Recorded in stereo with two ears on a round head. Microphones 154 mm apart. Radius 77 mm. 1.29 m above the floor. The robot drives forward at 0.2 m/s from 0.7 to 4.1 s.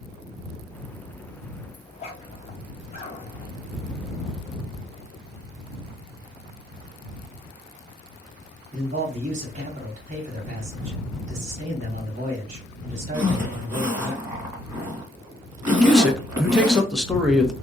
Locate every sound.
1.9 s a zipper: 35° left (ahead or behind), 1.0 m; by 3.6 s 40° left (ahead or behind), 1.0 m
8.7 s a man speaking: 40° right (ahead or behind), 1.1 m
13.1 s a zipper: 15° right (ahead or behind), 1.7 m
15.8 s a man speaking: centre (ahead or behind), 0.5 m